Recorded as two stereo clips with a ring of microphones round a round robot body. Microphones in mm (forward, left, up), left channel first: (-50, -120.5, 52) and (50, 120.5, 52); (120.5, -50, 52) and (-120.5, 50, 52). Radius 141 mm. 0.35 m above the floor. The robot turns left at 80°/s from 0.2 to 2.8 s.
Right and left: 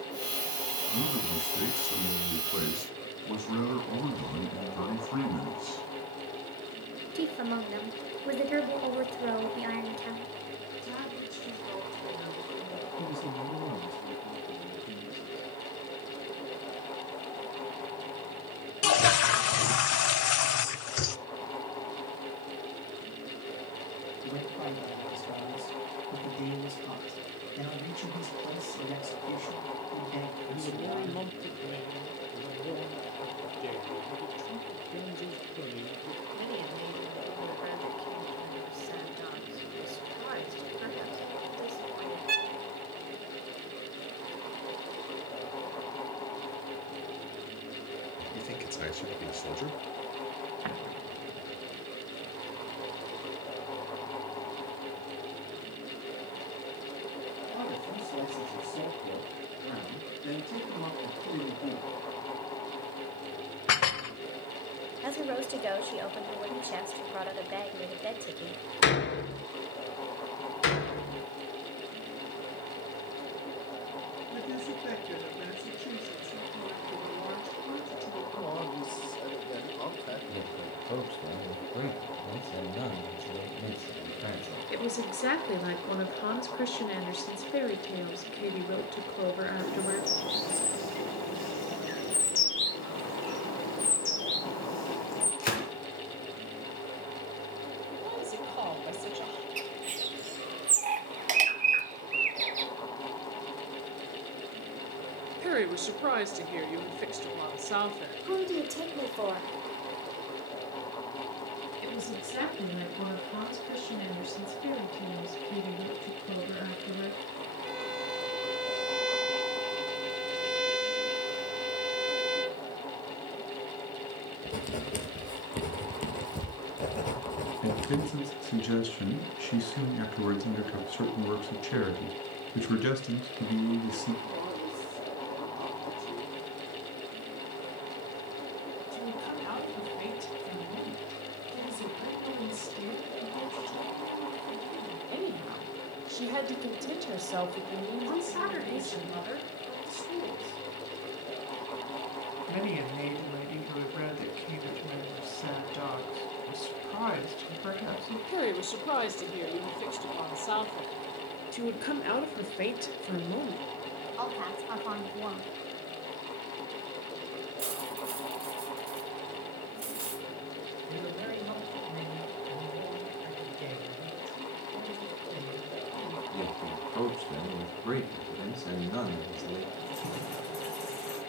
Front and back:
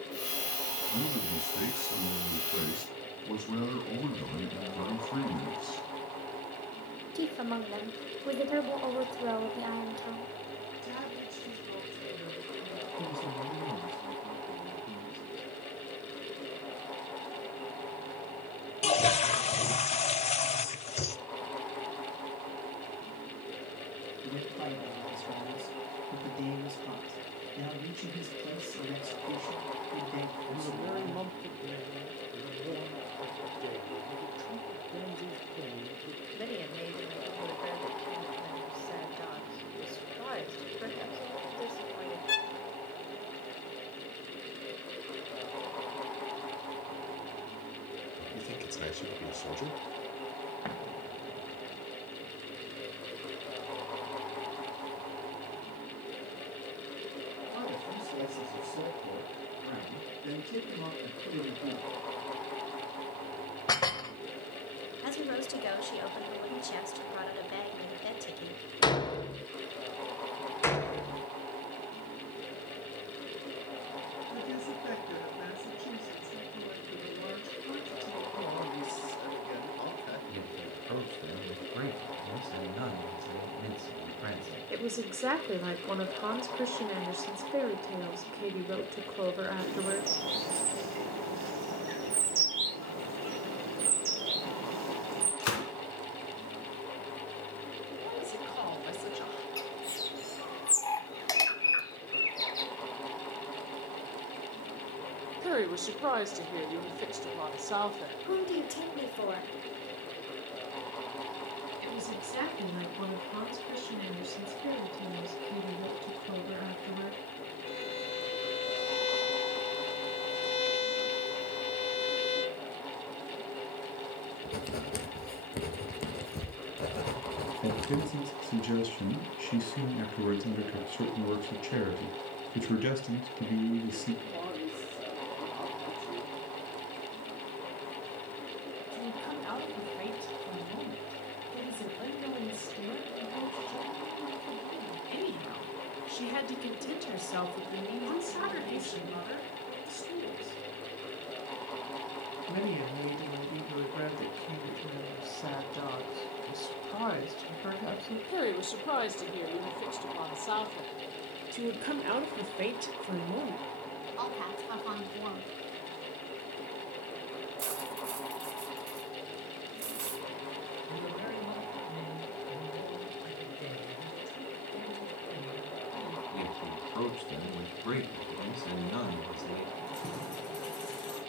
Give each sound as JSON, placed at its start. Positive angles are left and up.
{"t": 0.9, "sound": "a man speaking", "azimuth_deg": 60, "distance_m": 4.0}
{"t": 7.2, "sound": "a woman speaking", "azimuth_deg": 90, "distance_m": 1.7}
{"t": 10.8, "sound": "a woman speaking", "azimuth_deg": -145, "distance_m": 4.5}
{"t": 13.0, "sound": "a man speaking", "azimuth_deg": -115, "distance_m": 8.5}
{"t": 18.8, "sound": "a toilet flushing", "azimuth_deg": -85, "distance_m": 0.5}
{"t": 24.2, "sound": "a man speaking", "azimuth_deg": -120, "distance_m": 8.5}
{"t": 30.5, "sound": "a man speaking", "azimuth_deg": -145, "distance_m": 1.2}
{"t": 36.4, "sound": "a woman speaking", "azimuth_deg": 65, "distance_m": 2.0}
{"t": 42.3, "sound": "a violin", "azimuth_deg": 15, "distance_m": 1.0}
{"t": 48.2, "sound": "a man speaking", "azimuth_deg": -75, "distance_m": 1.2}
{"t": 50.6, "sound": "an explosion", "azimuth_deg": 55, "distance_m": 1.8}
{"t": 57.5, "sound": "a man speaking", "azimuth_deg": -165, "distance_m": 6.5}
{"t": 63.7, "sound": "dishes clattering", "azimuth_deg": -95, "distance_m": 1.0}
{"t": 65.0, "sound": "a woman speaking", "azimuth_deg": -15, "distance_m": 1.5}
{"t": 68.8, "sound": "a door slam", "azimuth_deg": -90, "distance_m": 0.7}
{"t": 70.6, "sound": "a door slam", "azimuth_deg": -100, "distance_m": 1.2}
{"t": 74.3, "sound": "a woman speaking", "azimuth_deg": -60, "distance_m": 5.0}
{"t": 78.3, "sound": "a man speaking", "azimuth_deg": -45, "distance_m": 1.7}
{"t": 80.3, "sound": "a man speaking", "azimuth_deg": -175, "distance_m": 2.0}
{"t": 84.7, "sound": "a woman speaking", "azimuth_deg": -130, "distance_m": 1.2}
{"t": 89.6, "sound": "a bird", "azimuth_deg": -160, "distance_m": 4.5}
{"t": 95.4, "sound": "a gunshot", "azimuth_deg": -55, "distance_m": 3.5}
{"t": 98.0, "sound": "a woman speaking", "azimuth_deg": 5, "distance_m": 2.5}
{"t": 99.6, "sound": "a bird", "azimuth_deg": 40, "distance_m": 0.8}
{"t": 105.4, "sound": "a woman speaking", "azimuth_deg": 90, "distance_m": 1.3}
{"t": 108.2, "sound": "a woman speaking", "azimuth_deg": -5, "distance_m": 1.7}
{"t": 111.8, "sound": "a woman speaking", "azimuth_deg": -175, "distance_m": 6.0}
{"t": 117.7, "sound": "a violin", "azimuth_deg": -15, "distance_m": 0.5}
{"t": 124.5, "sound": "writing", "azimuth_deg": -65, "distance_m": 1.9}
{"t": 127.6, "sound": "a man speaking", "azimuth_deg": -80, "distance_m": 3.0}
{"t": 134.2, "sound": "a man speaking", "azimuth_deg": -125, "distance_m": 8.0}
{"t": 138.9, "sound": "a woman speaking", "azimuth_deg": -105, "distance_m": 4.0}
{"t": 145.1, "sound": "a woman speaking", "azimuth_deg": -5, "distance_m": 2.5}
{"t": 148.1, "sound": "a woman speaking", "azimuth_deg": -65, "distance_m": 5.0}
{"t": 152.5, "sound": "a woman speaking", "azimuth_deg": -100, "distance_m": 3.0}
{"t": 158.3, "sound": "a woman speaking", "azimuth_deg": -70, "distance_m": 1.3}
{"t": 161.5, "sound": "a woman speaking", "azimuth_deg": -155, "distance_m": 1.4}
{"t": 164.2, "sound": "a woman speaking", "azimuth_deg": 150, "distance_m": 2.5}
{"t": 167.6, "sound": "cutlery clinking", "azimuth_deg": 140, "distance_m": 2.5}
{"t": 170.9, "sound": "a man speaking", "azimuth_deg": 20, "distance_m": 3.0}
{"t": 176.3, "sound": "a man speaking", "azimuth_deg": -35, "distance_m": 3.5}
{"t": 179.8, "sound": "keys jangling", "azimuth_deg": -95, "distance_m": 5.0}